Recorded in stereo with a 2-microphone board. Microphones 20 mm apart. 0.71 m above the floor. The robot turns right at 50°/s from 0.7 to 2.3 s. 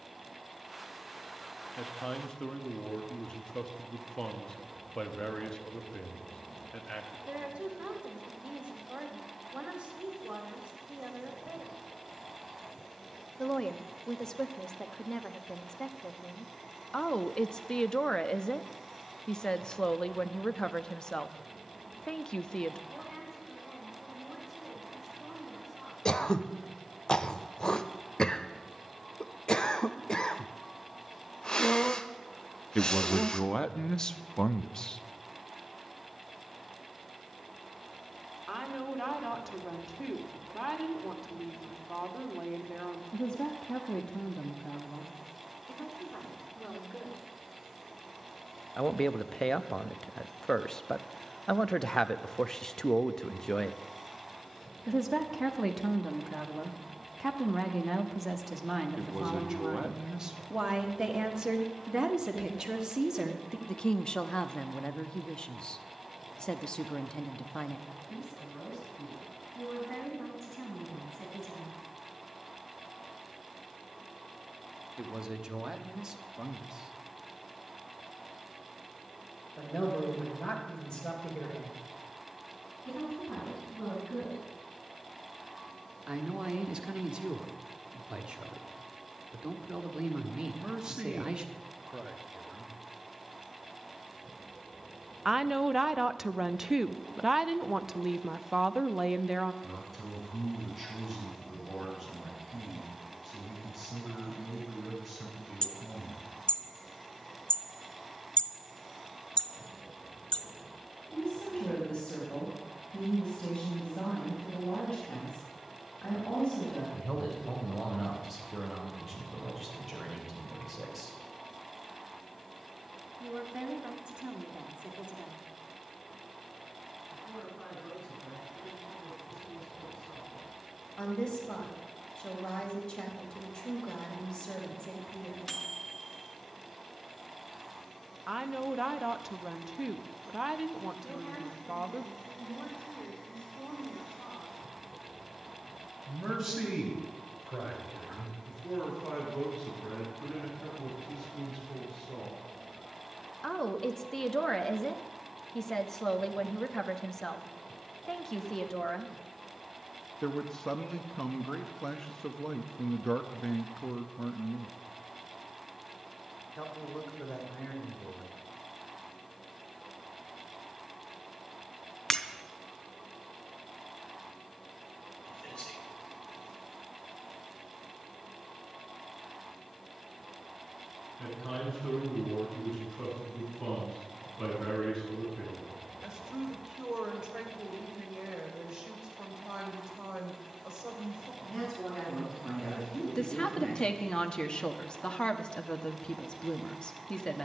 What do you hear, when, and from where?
1.8 s a man speaking: 30° left (ahead or behind), 1.2 m; by 7.2 s 35° left (ahead or behind), 1.2 m
7.3 s a woman speaking: 70° right (ahead or behind), 2 m
13.4 s a woman speaking: 35° left (ahead or behind), 0.8 m
16.9 s a woman speaking: 40° left (ahead or behind), 0.6 m
22.9 s a woman speaking: centre (ahead or behind), 4.5 m
26.1 s throat clearing: 45° left (ahead or behind), 0.6 m
32.8 s a man speaking: 35° left (ahead or behind), 0.5 m
38.5 s a woman speaking: 10° right (ahead or behind), 1.6 m
43.1 s a woman speaking: 45° left (ahead or behind), 1.1 m
45.7 s a woman speaking: 35° left (ahead or behind), 2 m
48.8 s a man speaking: 25° left (ahead or behind), 0.5 m
54.9 s a woman speaking: 5° right (ahead or behind), 1.4 m
59.0 s a man speaking: 35° right (ahead or behind), 1.3 m
60.5 s a woman speaking: 40° right (ahead or behind), 1.5 m
63.7 s a woman speaking: 45° left (ahead or behind), 0.8 m
67.9 s a woman speaking: 5° right (ahead or behind), 6 m
69.5 s a woman speaking: 10° left (ahead or behind), 5 m
75.0 s a man speaking: 35° right (ahead or behind), 1.1 m
79.6 s a man speaking: 50° left (ahead or behind), 2.5 m
82.8 s a woman speaking: 45° left (ahead or behind), 8 m
86.1 s a man speaking: 55° right (ahead or behind), 1.4 m
90.5 s a man speaking: 40° right (ahead or behind), 1.1 m
95.2 s a woman speaking: 20° right (ahead or behind), 0.5 m
99.6 s a man speaking: 5° right (ahead or behind), 6.5 m
105.6 s hammering: 55° left (ahead or behind), 0.7 m
111.1 s a woman speaking: 40° left (ahead or behind), 4.5 m
116.9 s a man speaking: 5° right (ahead or behind), 4 m
123.2 s a woman speaking: 65° right (ahead or behind), 1.7 m
127.1 s a man speaking: 5° left (ahead or behind), 7 m
131.0 s a woman speaking: 40° left (ahead or behind), 4 m
135.5 s a microwave: 15° left (ahead or behind), 0.7 m
138.3 s a woman speaking: 25° right (ahead or behind), 0.7 m
141.0 s a woman speaking: 60° left (ahead or behind), 2.5 m
146.1 s a man speaking: 20° right (ahead or behind), 4 m
148.4 s a man speaking: 15° left (ahead or behind), 7.5 m
153.4 s a woman speaking: 20° left (ahead or behind), 1.0 m
160.2 s a man speaking: 20° left (ahead or behind), 0.8 m
166.6 s a man speaking: 60° left (ahead or behind), 2.5 m
172.1 s breaking glass: 30° left (ahead or behind), 0.8 m
175.2 s a man speaking: 45° left (ahead or behind), 6.5 m
181.2 s a man speaking: 15° left (ahead or behind), 8 m
186.0 s a woman speaking: 35° right (ahead or behind), 3 m
191.4 s a man speaking: 5° left (ahead or behind), 8.5 m
193.2 s a woman speaking: 50° left (ahead or behind), 1.1 m